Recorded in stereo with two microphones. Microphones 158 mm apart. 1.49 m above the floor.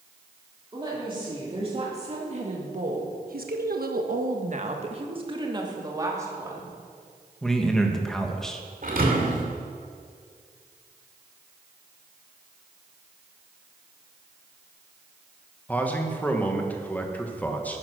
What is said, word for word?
Let me see. There's that seven-headed bull. He's getting a little old now, but he was good enough for the last one. When he entered the palace. Pausing for a moment to collect her thoughts,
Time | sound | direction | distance
0.7 | a woman speaking | 30° right (ahead or behind) | 3 m
7.4 | a man speaking | 5° left (ahead or behind) | 1.3 m
8.8 | a thud | 65° right (ahead or behind) | 2.5 m
15.7 | a man speaking | 10° left (ahead or behind) | 1.5 m